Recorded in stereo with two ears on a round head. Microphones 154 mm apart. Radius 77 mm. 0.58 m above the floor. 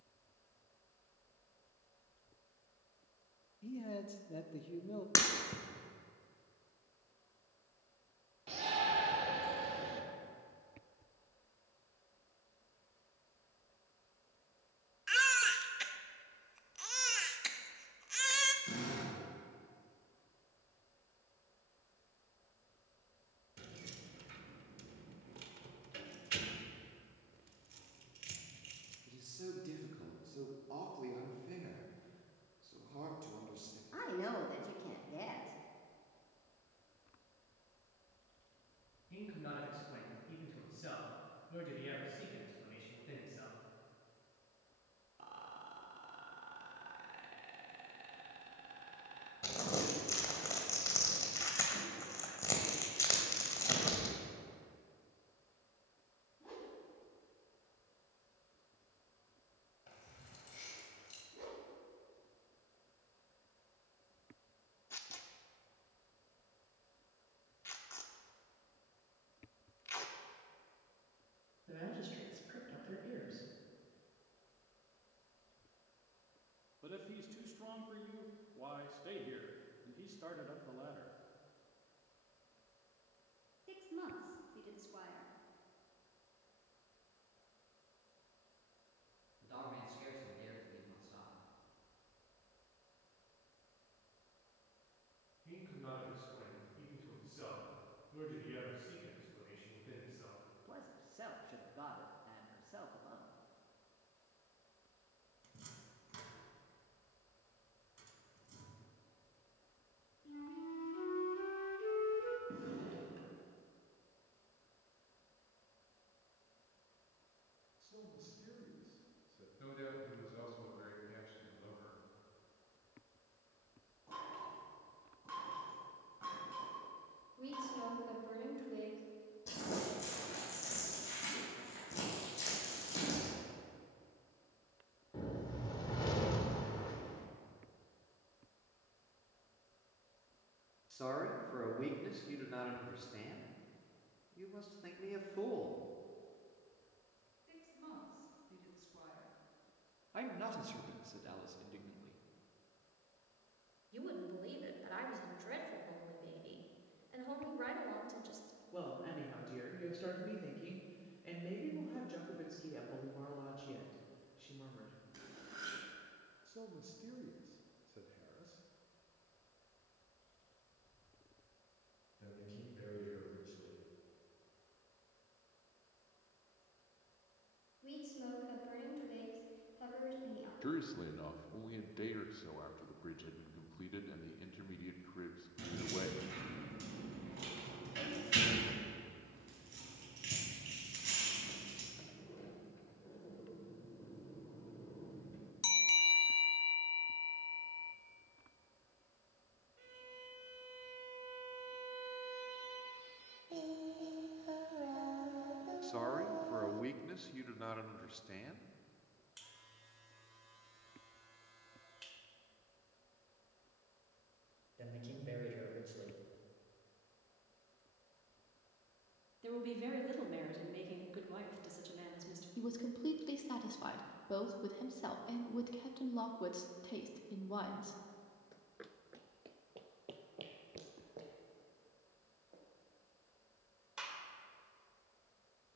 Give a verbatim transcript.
He adds that the humility It is so difficult, so awfully unfair, so hard to understand. I know that you can't guess. King could not have explained it, even to himself, nor did he ever seek an explanation within himself. But if he's too strong for you, why, stay here. And he started up the ladder. Six months, repeated the squire. The dogman scarcely dared to leave my side. King could not have explained it, even to himself, nor did he ever seek an explanation within himself. 'Twas herself should have got it, and herself alone. So mysterious, said the No doubt he was also a very passionate lover. Reed struck a burning twig. Sorry for a weakness you do not understand? You must think me a fool. Six months, repeated the squire. I am not a serpent, said Alice indignantly. You wouldn't believe it, but I was a dreadful homely baby. And homely right along to just... Well, anyhow, dear, you have started me thinking, and maybe we'll have Jokovitsky at Bolivar Lodge yet, she murmured. So mysterious, said Harris. Then the king buried her richly. Reed smoke of burning twigs hovered in the air. Curiously enough, only a day or so after the bridge had been completed and the intermediate cribs cleared away. Sorry for a weakness you do not understand? Then the king buried her richly. There will be very little merit in making a good wife to such a man as Mister He was completely satisfied, both with himself and with Captain Lockwood's taste in wines.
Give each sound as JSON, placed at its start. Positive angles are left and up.
{"t": 3.6, "sound": "a man speaking", "side_deg": 35, "distance_m": 0.7}
{"t": 5.2, "sound": "breaking glass", "side_deg": 20, "distance_m": 1.4}
{"t": 8.5, "sound": "a shout", "side_deg": -35, "distance_m": 1.7}
{"t": 15.1, "sound": "a baby crying", "side_deg": 0, "distance_m": 0.7}
{"t": 18.6, "sound": "a drill", "side_deg": 60, "distance_m": 3.0}
{"t": 23.6, "sound": "keys jangling", "side_deg": -60, "distance_m": 1.2}
{"t": 29.1, "sound": "a man speaking", "side_deg": -50, "distance_m": 1.1}
{"t": 33.9, "sound": "a woman speaking", "side_deg": 15, "distance_m": 1.0}
{"t": 39.1, "sound": "a man speaking", "side_deg": 55, "distance_m": 3.0}
{"t": 45.2, "sound": "a rattle", "side_deg": -45, "distance_m": 1.7}
{"t": 49.4, "sound": "crumpling", "side_deg": 20, "distance_m": 1.6}
{"t": 56.4, "sound": "a whoosh", "side_deg": 10, "distance_m": 4.0}
{"t": 59.9, "sound": "keys jangling", "side_deg": 50, "distance_m": 2.0}
{"t": 61.3, "sound": "a whoosh", "side_deg": -65, "distance_m": 4.0}
{"t": 64.9, "sound": "tearing paper", "side_deg": 15, "distance_m": 0.8}
{"t": 71.7, "sound": "a woman speaking", "side_deg": -50, "distance_m": 4.5}
{"t": 76.8, "sound": "a man speaking", "side_deg": -20, "distance_m": 1.2}
{"t": 83.7, "sound": "a woman speaking", "side_deg": -35, "distance_m": 1.4}
{"t": 89.4, "sound": "a man speaking", "side_deg": -70, "distance_m": 3.0}
{"t": 95.5, "sound": "a man speaking", "side_deg": 5, "distance_m": 5.5}
{"t": 100.7, "sound": "a man speaking", "side_deg": -25, "distance_m": 0.9}
{"t": 105.4, "sound": "a cupboard door", "side_deg": -80, "distance_m": 1.8}
{"t": 110.2, "sound": "a flute", "side_deg": 55, "distance_m": 1.4}
{"t": 112.5, "sound": "a drawer", "side_deg": -80, "distance_m": 2.5}
{"t": 117.8, "sound": "a man speaking", "side_deg": -65, "distance_m": 4.5}
{"t": 119.6, "sound": "a man speaking", "side_deg": 70, "distance_m": 3.0}
{"t": 124.1, "sound": "knocking", "side_deg": -15, "distance_m": 5.5}
{"t": 127.4, "sound": "a woman speaking", "side_deg": -25, "distance_m": 3.0}
{"t": 129.5, "sound": "crumpling", "side_deg": 40, "distance_m": 4.5}
{"t": 135.1, "sound": "a whoosh", "side_deg": 25, "distance_m": 0.9}
{"t": 140.9, "sound": "a man speaking", "side_deg": 5, "distance_m": 1.2}
{"t": 147.5, "sound": "a woman speaking", "side_deg": -70, "distance_m": 4.0}
{"t": 150.1, "sound": "a man speaking", "side_deg": -40, "distance_m": 1.2}
{"t": 153.9, "sound": "a woman speaking", "side_deg": -60, "distance_m": 1.8}
{"t": 158.7, "sound": "a woman speaking", "side_deg": 5, "distance_m": 1.6}
{"t": 165.1, "sound": "cutlery clinking", "side_deg": -25, "distance_m": 2.5}
{"t": 166.4, "sound": "a man speaking", "side_deg": -35, "distance_m": 0.8}
{"t": 172.2, "sound": "a man speaking", "side_deg": 50, "distance_m": 4.5}
{"t": 177.8, "sound": "a woman speaking", "side_deg": 45, "distance_m": 3.0}
{"t": 180.6, "sound": "a man speaking", "side_deg": 25, "distance_m": 0.7}
{"t": 185.6, "sound": "keys jangling", "side_deg": -75, "distance_m": 3.5}
{"t": 192.0, "sound": "a sliding door", "side_deg": 20, "distance_m": 1.5}
{"t": 195.6, "sound": "a bell", "side_deg": 20, "distance_m": 0.8}
{"t": 199.8, "sound": "a violin", "side_deg": -60, "distance_m": 2.0}
{"t": 203.5, "sound": "singing", "side_deg": -35, "distance_m": 0.6}
{"t": 205.8, "sound": "a man speaking", "side_deg": 5, "distance_m": 0.6}
{"t": 209.4, "sound": "a buzzer", "side_deg": 0, "distance_m": 1.5}
{"t": 214.8, "sound": "a man speaking", "side_deg": -50, "distance_m": 2.5}
{"t": 219.4, "sound": "a woman speaking", "side_deg": -35, "distance_m": 1.3}
{"t": 222.6, "sound": "a woman speaking", "side_deg": 25, "distance_m": 0.9}
{"t": 228.5, "sound": "running footsteps", "side_deg": 20, "distance_m": 0.5}
{"t": 234.0, "sound": "a gunshot", "side_deg": -5, "distance_m": 1.8}